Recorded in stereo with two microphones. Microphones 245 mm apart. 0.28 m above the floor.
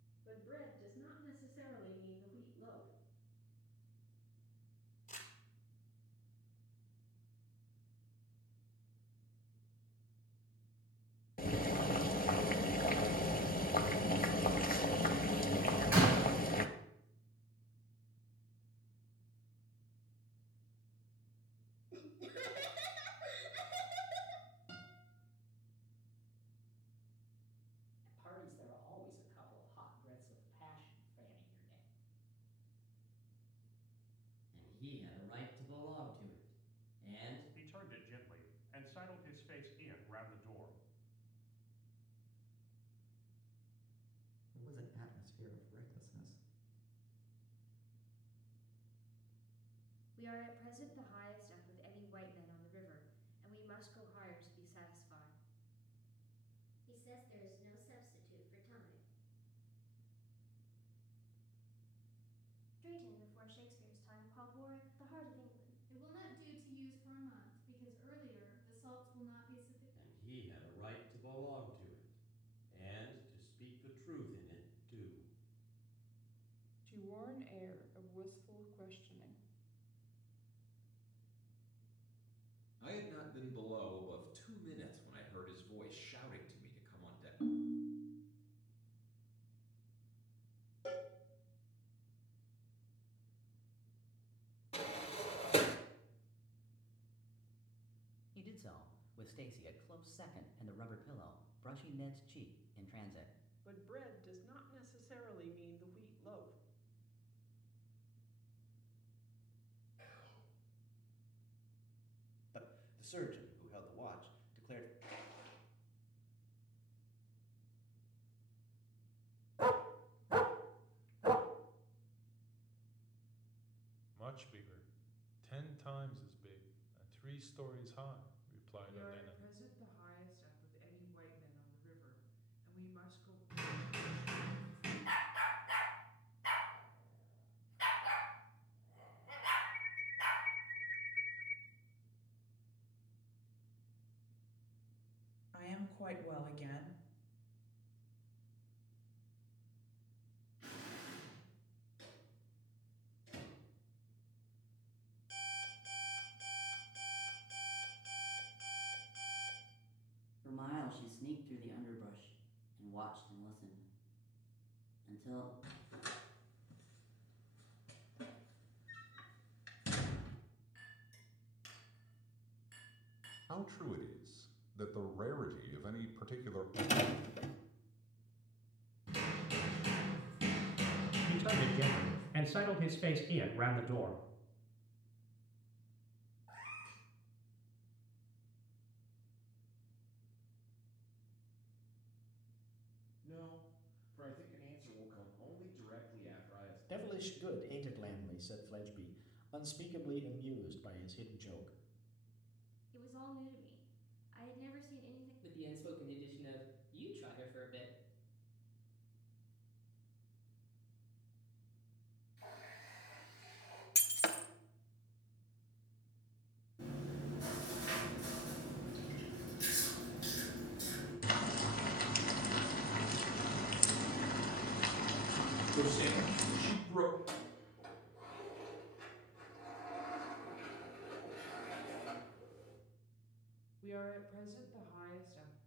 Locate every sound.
0.2 s a woman speaking: 70° left (ahead or behind), 5 m; by 2.9 s 45° left (ahead or behind), 3.5 m
5.1 s crumpling: 30° left (ahead or behind), 1.3 m
11.4 s boiling: 35° left (ahead or behind), 0.6 m
15.7 s a door slam: 10° right (ahead or behind), 4 m
21.9 s laughter: 35° right (ahead or behind), 1.6 m
24.7 s a guitar: 10° left (ahead or behind), 3 m
28.1 s a man speaking: 25° left (ahead or behind), 6.5 m
34.5 s a man speaking: 25° right (ahead or behind), 5 m
37.5 s a man speaking: 10° left (ahead or behind), 2 m
44.5 s a man speaking: 20° right (ahead or behind), 2 m
50.2 s a woman speaking: 60° left (ahead or behind), 2.5 m
56.9 s a woman speaking: 65° left (ahead or behind), 6 m
62.8 s a woman speaking: 10° left (ahead or behind), 3 m
65.9 s a woman speaking: 15° right (ahead or behind), 5.5 m
70.0 s a man speaking: 45° left (ahead or behind), 2 m
76.9 s a woman speaking: 5° left (ahead or behind), 1.3 m
82.8 s a man speaking: 50° left (ahead or behind), 2.5 m
87.4 s a ringtone: 70° left (ahead or behind), 1.0 m
90.8 s a cowbell: 25° left (ahead or behind), 5 m
94.7 s a sliding door: 25° left (ahead or behind), 1.0 m
98.3 s a man speaking: 20° left (ahead or behind), 0.9 m
103.7 s a woman speaking: centre (ahead or behind), 1.6 m
110.0 s whispering: 35° left (ahead or behind), 1.4 m
112.5 s a man speaking: 30° left (ahead or behind), 1.3 m
115.0 s crushing: 40° left (ahead or behind), 5 m
119.6 s a dog barking: 20° right (ahead or behind), 0.6 m
124.2 s a man speaking: centre (ahead or behind), 0.9 m
128.9 s a woman speaking: 55° left (ahead or behind), 3 m
133.5 s hammering: 5° right (ahead or behind), 2.5 m
135.1 s a dog barking: 55° left (ahead or behind), 2.5 m
139.6 s an alarm: 45° left (ahead or behind), 1.0 m
145.5 s a woman speaking: 40° left (ahead or behind), 1.2 m
150.6 s an explosion: 65° left (ahead or behind), 4 m
152.0 s a microwave: 55° left (ahead or behind), 4 m
155.3 s an alarm clock: 55° left (ahead or behind), 2.5 m
160.4 s a man speaking: 40° left (ahead or behind), 5 m
165.6 s a dog barking: 80° left, 1.1 m
170.8 s a clink: 60° left (ahead or behind), 3 m
173.5 s a man speaking: 15° right (ahead or behind), 0.9 m
176.7 s a rattle: 30° left (ahead or behind), 0.8 m
179.1 s hammering: 20° right (ahead or behind), 4 m
181.3 s a man speaking: 10° right (ahead or behind), 1.4 m
186.5 s a cat meowing: 20° right (ahead or behind), 2.5 m
193.2 s a man speaking: 25° left (ahead or behind), 3 m
196.9 s a man speaking: 15° left (ahead or behind), 1.4 m
202.9 s a woman speaking: 65° left (ahead or behind), 3.5 m
205.4 s a man speaking: 60° left (ahead or behind), 5 m
212.4 s a running tap: 45° left (ahead or behind), 3.5 m
213.9 s breaking glass: 45° left (ahead or behind), 0.6 m
216.8 s chewing: 15° left (ahead or behind), 5 m
221.2 s frying: 40° left (ahead or behind), 0.8 m
225.7 s a man speaking: 15° left (ahead or behind), 6 m
227.1 s keys jangling: 5° left (ahead or behind), 6 m
233.8 s a woman speaking: 30° left (ahead or behind), 1.4 m